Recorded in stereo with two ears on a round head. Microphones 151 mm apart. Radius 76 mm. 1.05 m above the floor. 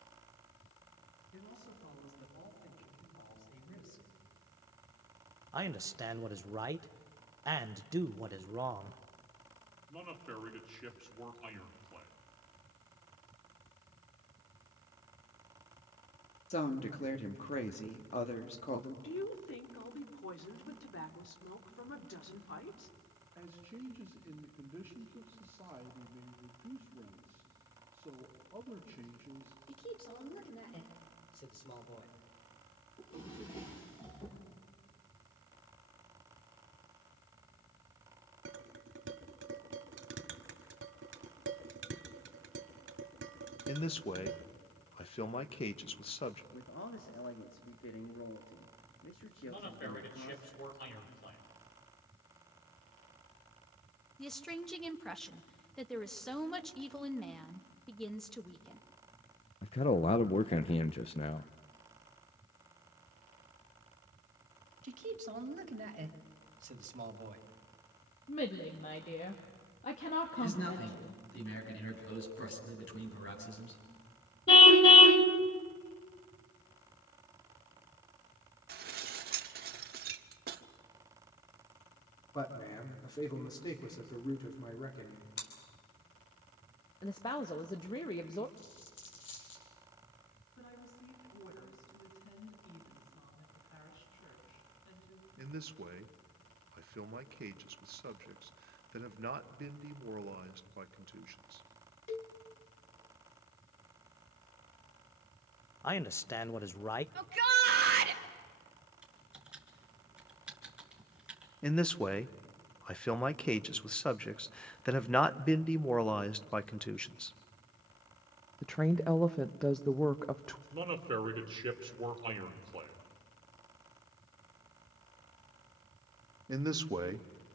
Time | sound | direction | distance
1.3 | a man speaking | 75° left (ahead or behind) | 7.5 m
5.5 | a man speaking | 20° right (ahead or behind) | 0.9 m
9.9 | a man speaking | 5° right (ahead or behind) | 3 m
16.5 | a woman speaking | 40° left (ahead or behind) | 1.8 m
19.0 | a woman speaking | 85° left | 2.5 m
23.4 | a man speaking | 15° right (ahead or behind) | 2 m
29.7 | a man speaking | 30° left (ahead or behind) | 3.5 m
33.0 | a drawer | 30° left (ahead or behind) | 8.5 m
38.5 | dishes clattering | 80° right | 2.0 m
43.7 | a man speaking | 35° left (ahead or behind) | 1.0 m
46.5 | a man speaking | 85° left | 1.8 m
49.5 | a man speaking | 60° left (ahead or behind) | 6 m
54.2 | a woman speaking | centre (ahead or behind) | 1.4 m
59.6 | a man speaking | 35° left (ahead or behind) | 0.6 m
64.8 | a man speaking | 45° right (ahead or behind) | 2.5 m
68.3 | a woman speaking | 40° left (ahead or behind) | 1.9 m
70.4 | a man speaking | 75° left (ahead or behind) | 7.5 m
74.5 | a car horn | 30° left (ahead or behind) | 2.5 m
78.7 | dishes clattering | 60° right (ahead or behind) | 1.4 m
82.3 | a man speaking | 25° left (ahead or behind) | 3 m
85.4 | chewing | 65° left (ahead or behind) | 3 m
87.0 | a woman speaking | 25° left (ahead or behind) | 1.1 m
88.6 | a dropped coin | 80° left | 5 m
90.6 | a woman speaking | 85° left | 10 m
95.4 | a man speaking | 60° right (ahead or behind) | 1.2 m
102.1 | a cowbell | 40° left (ahead or behind) | 1.6 m
105.8 | a man speaking | 15° left (ahead or behind) | 0.5 m
107.2 | a shout | 65° right (ahead or behind) | 2 m
109.0 | typing on a keyboard | 5° right (ahead or behind) | 2 m
111.6 | a man speaking | 5° left (ahead or behind) | 0.7 m
118.6 | a woman speaking | 5° left (ahead or behind) | 0.6 m
120.7 | a man speaking | 30° right (ahead or behind) | 2 m
126.5 | a man speaking | 25° right (ahead or behind) | 1.1 m